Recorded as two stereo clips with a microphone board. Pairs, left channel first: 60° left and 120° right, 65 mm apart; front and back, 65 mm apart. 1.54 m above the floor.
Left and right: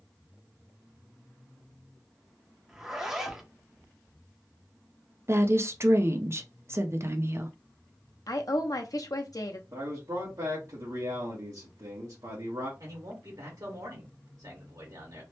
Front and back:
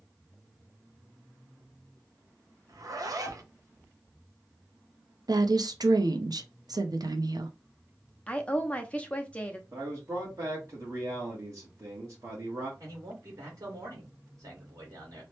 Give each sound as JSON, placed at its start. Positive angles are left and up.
{"t": 2.7, "sound": "a zipper", "azimuth_deg": 160, "distance_m": 0.7}
{"t": 5.3, "sound": "a woman speaking", "azimuth_deg": -165, "distance_m": 0.5}
{"t": 8.3, "sound": "a woman speaking", "azimuth_deg": 70, "distance_m": 0.6}
{"t": 9.7, "sound": "a man speaking", "azimuth_deg": -140, "distance_m": 1.1}
{"t": 12.8, "sound": "a man speaking", "azimuth_deg": -150, "distance_m": 1.5}